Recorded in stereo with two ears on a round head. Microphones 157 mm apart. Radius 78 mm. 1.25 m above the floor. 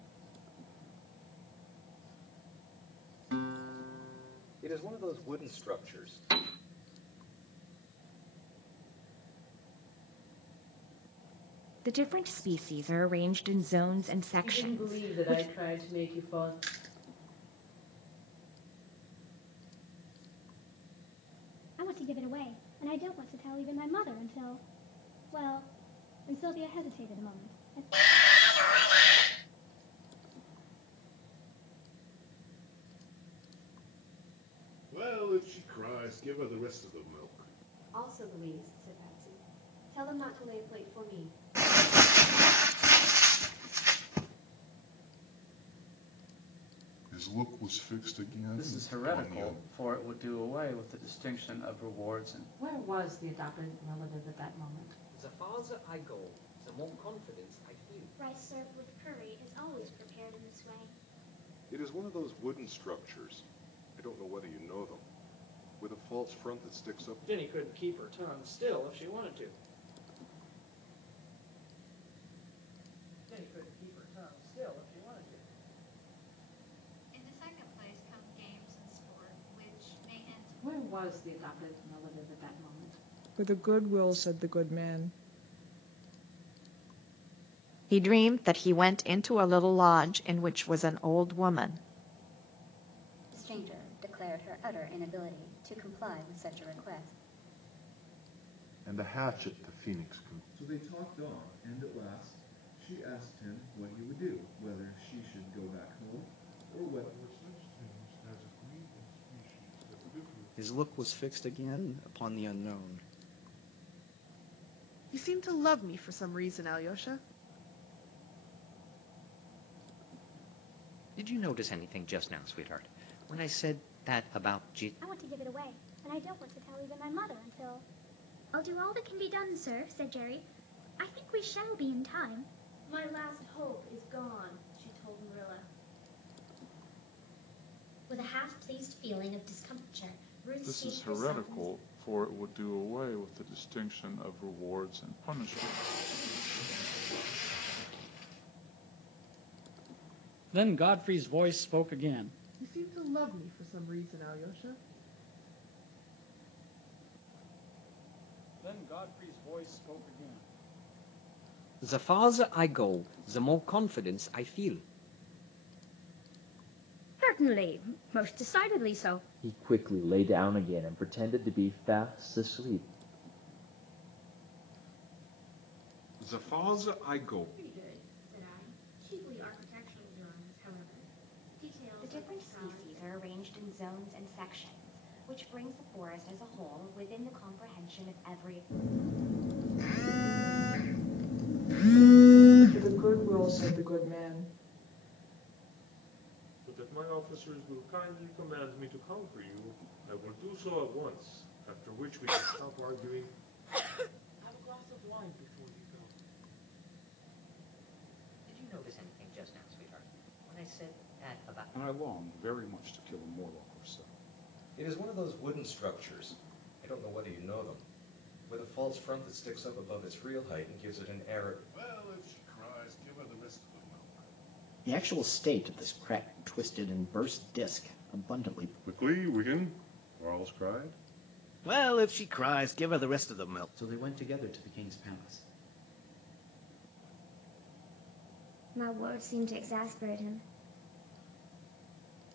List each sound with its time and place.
3.3 s a guitar: 80° right, 3.5 m
4.6 s a man speaking: 10° right (ahead or behind), 3 m
6.3 s a piano: 20° right (ahead or behind), 1.4 m
11.8 s a woman speaking: 60° right (ahead or behind), 1.0 m
14.4 s a woman speaking: 20° left (ahead or behind), 5 m
16.6 s chewing: 65° right (ahead or behind), 3 m
21.8 s a woman speaking: 45° left (ahead or behind), 1.7 m
27.9 s a shout: 75° left (ahead or behind), 2.5 m
34.9 s a man speaking: 50° right (ahead or behind), 3.5 m
37.9 s a woman speaking: 25° right (ahead or behind), 6 m
41.5 s crumpling: 15° right (ahead or behind), 1.5 m
47.1 s a man speaking: 55° left (ahead or behind), 3 m
48.6 s a man speaking: 15° left (ahead or behind), 3.5 m
52.6 s a woman speaking: 20° right (ahead or behind), 4.5 m
55.1 s a man speaking: 30° left (ahead or behind), 4.5 m
58.2 s a woman speaking: 45° right (ahead or behind), 5.5 m
61.7 s a man speaking: 10° left (ahead or behind), 2.5 m
67.3 s a man speaking: 40° right (ahead or behind), 3.5 m
73.3 s a man speaking: 5° left (ahead or behind), 6 m
77.1 s a woman speaking: 75° left (ahead or behind), 7 m
80.6 s a woman speaking: 20° right (ahead or behind), 9 m
83.4 s a woman speaking: 65° right (ahead or behind), 0.5 m
87.9 s a woman speaking: centre (ahead or behind), 0.5 m
93.3 s a woman speaking: 20° right (ahead or behind), 4 m
98.9 s a man speaking: 15° right (ahead or behind), 2.5 m
100.6 s a man speaking: 75° left (ahead or behind), 7.5 m
107.1 s a man speaking: 5° left (ahead or behind), 9.5 m
110.6 s a man speaking: 40° left (ahead or behind), 0.6 m
115.1 s a woman speaking: 55° left (ahead or behind), 0.6 m
121.2 s a man speaking: 45° left (ahead or behind), 0.8 m
125.0 s a woman speaking: 15° right (ahead or behind), 3 m
128.5 s a woman speaking: 65° right (ahead or behind), 1.4 m
132.9 s a woman speaking: 45° left (ahead or behind), 7 m
138.1 s a woman speaking: 60° left (ahead or behind), 6 m
140.7 s a man speaking: 20° left (ahead or behind), 0.9 m
145.3 s tape being pulled: 50° left (ahead or behind), 6 m
150.5 s a man speaking: 45° right (ahead or behind), 0.7 m
152.6 s a woman speaking: 55° right (ahead or behind), 1.2 m
158.6 s a man speaking: 15° left (ahead or behind), 3 m
161.8 s a man speaking: 35° left (ahead or behind), 0.6 m
167.2 s a woman speaking: 60° left (ahead or behind), 0.5 m
169.4 s a man speaking: 20° right (ahead or behind), 0.9 m
176.2 s a man speaking: 75° left (ahead or behind), 2.5 m
177.6 s a woman speaking: 65° right (ahead or behind), 6.5 m
182.0 s a woman speaking: centre (ahead or behind), 6.5 m
188.7 s a phone buzzing: 75° left (ahead or behind), 2 m
192.7 s a woman speaking: centre (ahead or behind), 9 m
196.7 s a man speaking: 55° right (ahead or behind), 5 m
202.3 s a cough: 10° right (ahead or behind), 0.9 m
204.4 s a woman speaking: 65° right (ahead or behind), 4.5 m
208.5 s a man speaking: 5° right (ahead or behind), 6 m
211.7 s a man speaking: 30° left (ahead or behind), 2.5 m
214.8 s a man speaking: 35° left (ahead or behind), 6 m
221.7 s a man speaking: 20° left (ahead or behind), 6.5 m
224.9 s a man speaking: 15° left (ahead or behind), 1.7 m
228.9 s a man speaking: 60° right (ahead or behind), 1.9 m
231.7 s a man speaking: 10° left (ahead or behind), 0.6 m
233.8 s a man speaking: 70° left (ahead or behind), 3 m
238.8 s a woman speaking: 50° right (ahead or behind), 2.0 m